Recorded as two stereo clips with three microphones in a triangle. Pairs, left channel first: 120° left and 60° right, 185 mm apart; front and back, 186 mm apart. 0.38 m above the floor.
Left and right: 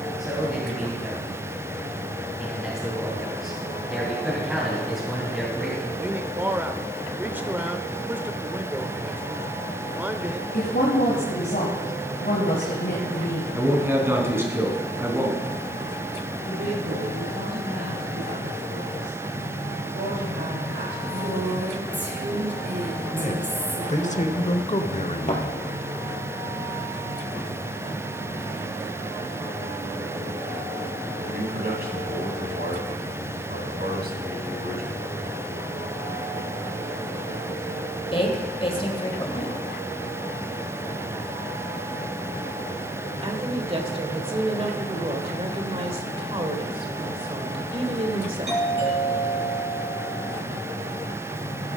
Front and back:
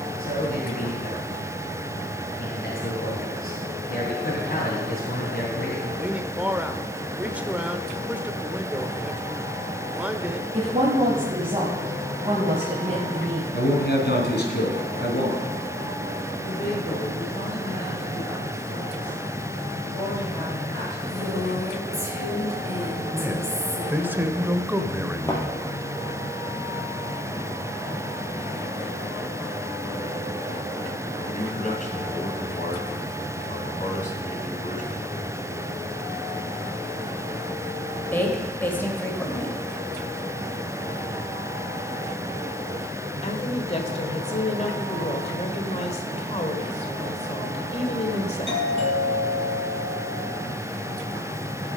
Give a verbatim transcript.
So O N means better. And that's their world purpose. Their equivocality is one of their great... Leaning far out, I reached around and pushed up the window of the next room. Climbed in. If one wants the result, one must admit the need. I won't have Dante's kill. I won't. They say we don't go very well. In the production of the work of art, artists may be original. Bake, basting frequently. Anthony Dexter had seen enough of the world to recognize cowardice when he saw it, even in himself.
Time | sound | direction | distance
0.2 | a man speaking | 25° left | 3 m
6.0 | a man speaking | 115° right | 0.8 m
10.5 | a woman speaking | 125° left | 2 m
13.5 | a man speaking | 15° left | 3 m
16.4 | a woman speaking | 65° right | 6.5 m
21.1 | a woman speaking | 55° right | 6.5 m
23.1 | a man speaking | 105° left | 1.0 m
25.3 | a thud | 75° left | 3.5 m
31.2 | a man speaking | 40° right | 3.5 m
38.1 | a woman speaking | 75° left | 1.9 m
43.2 | a woman speaking | 25° right | 1.7 m
48.5 | a doorbell | 125° left | 5 m